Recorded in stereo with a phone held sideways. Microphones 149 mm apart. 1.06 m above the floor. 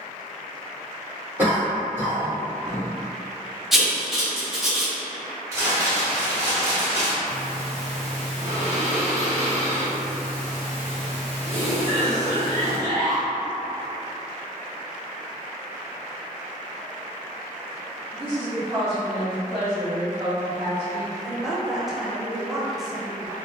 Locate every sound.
1.4 s a cough: 10° right (ahead or behind), 1.7 m
3.7 s writing: centre (ahead or behind), 0.6 m
5.5 s crumpling: 20° right (ahead or behind), 1.3 m
7.3 s breathing: 45° right (ahead or behind), 0.8 m
11.8 s a cough: 30° right (ahead or behind), 1.9 m
18.1 s a woman speaking: 35° right (ahead or behind), 1.4 m
21.2 s a woman speaking: centre (ahead or behind), 0.6 m